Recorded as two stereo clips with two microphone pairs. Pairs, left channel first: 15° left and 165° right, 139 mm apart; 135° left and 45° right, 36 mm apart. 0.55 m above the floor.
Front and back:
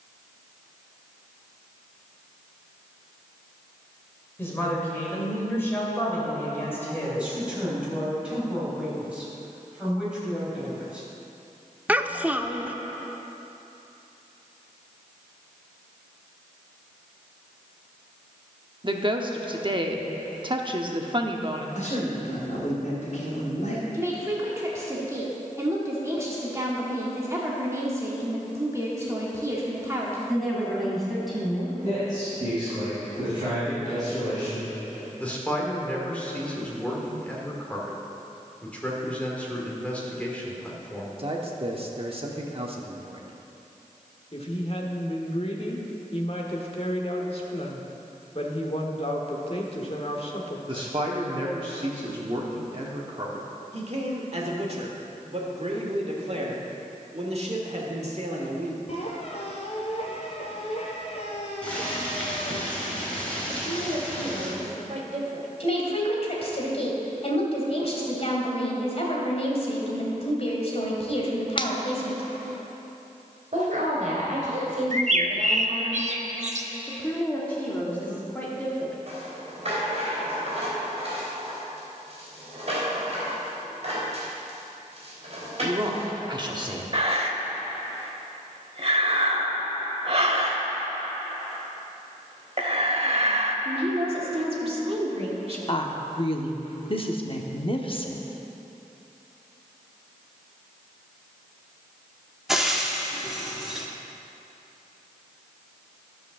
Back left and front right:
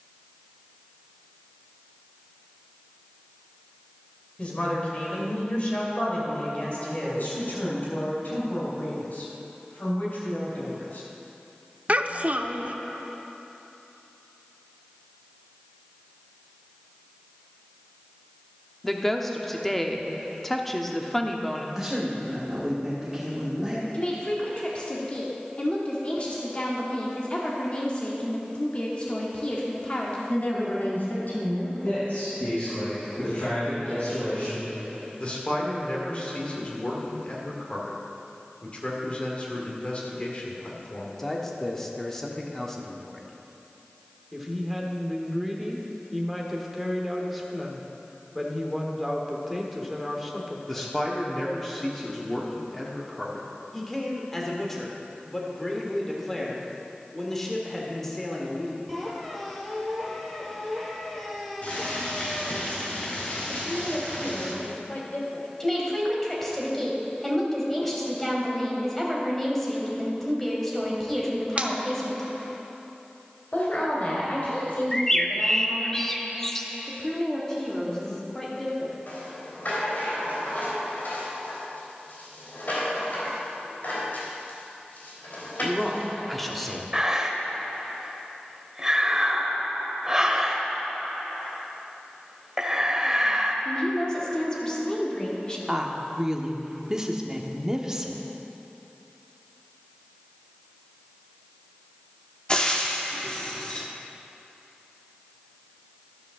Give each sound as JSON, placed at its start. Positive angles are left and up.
{"t": 4.4, "sound": "a woman speaking", "azimuth_deg": 85, "distance_m": 2.5}
{"t": 7.0, "sound": "a woman speaking", "azimuth_deg": 115, "distance_m": 4.0}
{"t": 11.9, "sound": "a child speaking", "azimuth_deg": -85, "distance_m": 0.6}
{"t": 18.8, "sound": "a woman speaking", "azimuth_deg": -150, "distance_m": 0.8}
{"t": 21.8, "sound": "a man speaking", "azimuth_deg": 35, "distance_m": 2.5}
{"t": 23.9, "sound": "a woman speaking", "azimuth_deg": 145, "distance_m": 1.4}
{"t": 30.3, "sound": "a woman speaking", "azimuth_deg": 105, "distance_m": 3.0}
{"t": 31.8, "sound": "a man speaking", "azimuth_deg": 135, "distance_m": 4.0}
{"t": 35.2, "sound": "a man speaking", "azimuth_deg": 90, "distance_m": 1.9}
{"t": 41.2, "sound": "a man speaking", "azimuth_deg": -155, "distance_m": 1.0}
{"t": 44.3, "sound": "a woman speaking", "azimuth_deg": 40, "distance_m": 1.2}
{"t": 50.7, "sound": "a man speaking", "azimuth_deg": -150, "distance_m": 1.1}
{"t": 53.7, "sound": "a man speaking", "azimuth_deg": -150, "distance_m": 1.6}
{"t": 58.9, "sound": "a squeak", "azimuth_deg": 55, "distance_m": 1.7}
{"t": 61.6, "sound": "boiling", "azimuth_deg": 95, "distance_m": 3.0}
{"t": 63.5, "sound": "a woman speaking", "azimuth_deg": 165, "distance_m": 2.5}
{"t": 65.6, "sound": "a woman speaking", "azimuth_deg": 55, "distance_m": 2.5}
{"t": 71.6, "sound": "a finger snap", "azimuth_deg": -15, "distance_m": 0.6}
{"t": 73.5, "sound": "a woman speaking", "azimuth_deg": 175, "distance_m": 2.5}
{"t": 74.9, "sound": "a bird", "azimuth_deg": -155, "distance_m": 0.7}
{"t": 76.9, "sound": "a woman speaking", "azimuth_deg": 80, "distance_m": 1.3}
{"t": 79.1, "sound": "a rattle", "azimuth_deg": 155, "distance_m": 3.5}
{"t": 85.6, "sound": "a man speaking", "azimuth_deg": -145, "distance_m": 1.1}
{"t": 86.9, "sound": "breathing", "azimuth_deg": -120, "distance_m": 0.9}
{"t": 93.7, "sound": "a woman speaking", "azimuth_deg": -170, "distance_m": 1.4}
{"t": 95.7, "sound": "a woman speaking", "azimuth_deg": 20, "distance_m": 0.9}
{"t": 102.5, "sound": "frying", "azimuth_deg": 110, "distance_m": 1.1}